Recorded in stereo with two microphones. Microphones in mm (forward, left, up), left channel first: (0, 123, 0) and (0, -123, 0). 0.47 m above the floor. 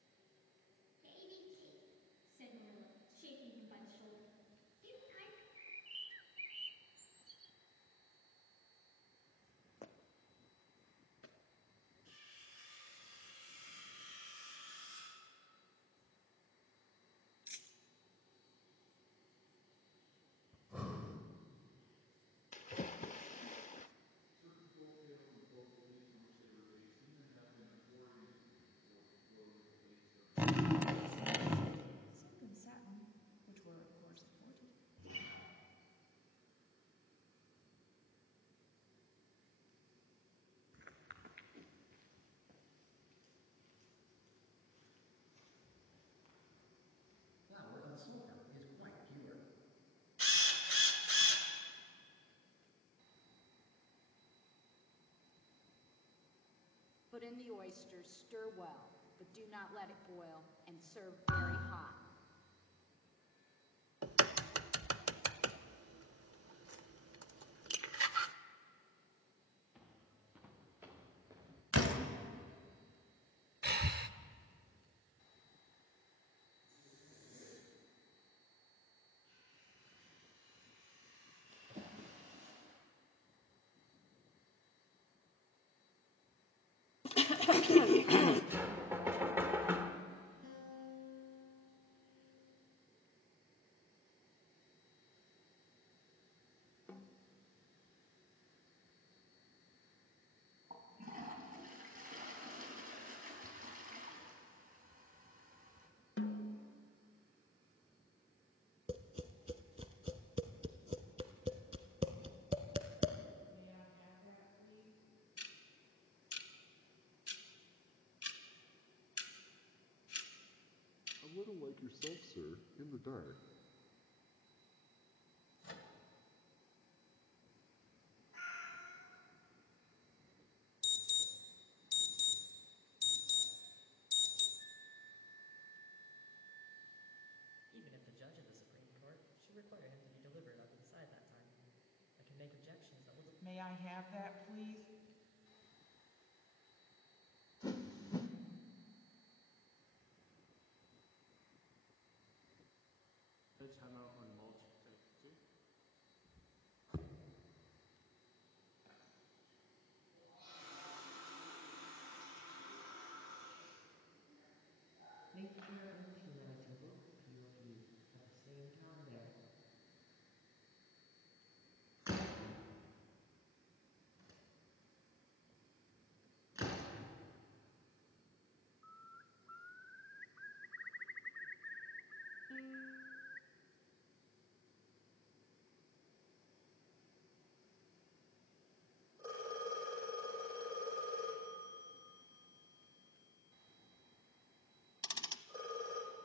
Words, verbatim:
Katie, said Marilla, shaking him by the shoulder. Didn't I... Silk and satin, which were of course imported. Flour of sulfur is quite pure. Put in the oysters, stir well, but do not let it boil, and serve very hot. A little like yourself, sir, in the dark. Even if the judge of the Supreme Court should require him to be delivered on the side that time, I can make objections that will... May I have that, please? 참여 on mulch technology. Make sure and visualize your book to your view at the same time there.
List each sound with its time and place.
1.0 s a woman speaking: 35° right (ahead or behind), 5 m
5.4 s a bird: 75° right (ahead or behind), 0.6 m
9.8 s footsteps: 30° left (ahead or behind), 1.1 m; by 11.4 s 65° left (ahead or behind), 2.5 m
12.1 s cutlery clinking: 85° right, 9.5 m
17.5 s a dropped coin: 10° right (ahead or behind), 0.8 m
20.5 s breathing: 5° right (ahead or behind), 2 m
22.5 s a splash: 30° left (ahead or behind), 0.6 m
24.3 s a man speaking: 85° right, 8.5 m
30.4 s dripping: 10° right (ahead or behind), 1.1 m
32.1 s a woman speaking: 45° left (ahead or behind), 3 m
35.0 s a guitar: 80° right, 3 m
40.7 s footsteps: 55° right (ahead or behind), 1.3 m; by 47.4 s 25° right (ahead or behind), 11 m
47.5 s a man speaking: 65° right (ahead or behind), 3.5 m
50.2 s a drill: 65° right (ahead or behind), 2.5 m
57.1 s a woman speaking: centre (ahead or behind), 1.5 m
61.3 s a thud: 85° right, 1.0 m
64.0 s a crack: 80° right, 0.5 m
69.8 s footsteps: centre (ahead or behind), 4 m; by 71.6 s 20° right (ahead or behind), 3 m
71.7 s a door slam: 75° right (ahead or behind), 1.9 m
73.6 s breathing: 45° right (ahead or behind), 0.7 m
76.7 s a zipper: 35° right (ahead or behind), 10 m
79.2 s cutlery clinking: 55° right (ahead or behind), 9 m
81.5 s a splash: 30° right (ahead or behind), 3.5 m
87.0 s throat clearing: 25° left (ahead or behind), 0.7 m
88.5 s knocking: 10° right (ahead or behind), 1.4 m
90.4 s a guitar: 35° right (ahead or behind), 5.5 m
96.9 s a snare drum: 10° left (ahead or behind), 1.2 m
100.7 s a toilet flushing: 35° right (ahead or behind), 3 m
106.2 s a snare drum: 60° left (ahead or behind), 1.9 m
108.9 s tapping: 25° right (ahead or behind), 1.0 m
113.5 s a woman speaking: 55° right (ahead or behind), 9.5 m
115.4 s ticking: 80° left, 1.6 m
121.2 s a man speaking: 15° left (ahead or behind), 0.9 m
125.6 s a microwave: 55° left (ahead or behind), 2 m
128.3 s a cat meowing: 75° left (ahead or behind), 1.8 m
130.8 s an alarm: 45° left (ahead or behind), 2.5 m
134.6 s a flute: 40° right (ahead or behind), 1.4 m
137.7 s a man speaking: 60° right (ahead or behind), 2 m
143.4 s a woman speaking: centre (ahead or behind), 3.5 m
147.6 s a whoosh: 15° left (ahead or behind), 1.2 m
153.6 s hammering: 15° right (ahead or behind), 1.9 m
158.8 s a running tap: 40° right (ahead or behind), 9.5 m
165.3 s a woman speaking: 35° right (ahead or behind), 4.5 m
172.1 s a door slam: 15° right (ahead or behind), 4 m
178.8 s a bird: 5° left (ahead or behind), 0.5 m
182.5 s a piano: 25° left (ahead or behind), 2.5 m
189.2 s a phone ringing: 15° right (ahead or behind), 9 m
195.0 s ticking: 15° left (ahead or behind), 0.6 m